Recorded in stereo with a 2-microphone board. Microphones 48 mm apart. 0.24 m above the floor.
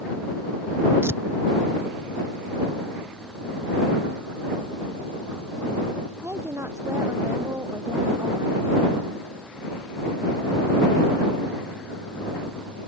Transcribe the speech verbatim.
I do not swear or gamble or gamble all.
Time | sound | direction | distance
1.0 | tearing paper | 55° right (ahead or behind) | ?
6.2 | a woman speaking | 70° right (ahead or behind) | ?